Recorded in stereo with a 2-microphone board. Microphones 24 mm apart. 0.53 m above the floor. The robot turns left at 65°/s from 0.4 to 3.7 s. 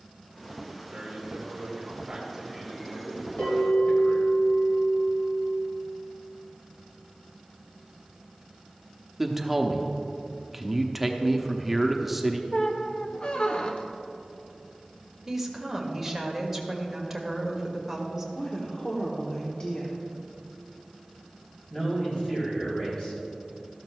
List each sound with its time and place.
0.9 s a man speaking: 75° right, 3 m; by 4.3 s 100° left, 3 m
3.4 s a bell: 65° left (ahead or behind), 3 m; by 5.5 s 45° left (ahead or behind), 3 m
9.2 s a man speaking: 5° right (ahead or behind), 0.8 m
12.5 s a squeak: 40° left (ahead or behind), 0.8 m
15.3 s a woman speaking: 15° right (ahead or behind), 1.6 m
18.4 s a woman speaking: 35° left (ahead or behind), 1.3 m
21.7 s a man speaking: 25° left (ahead or behind), 3.5 m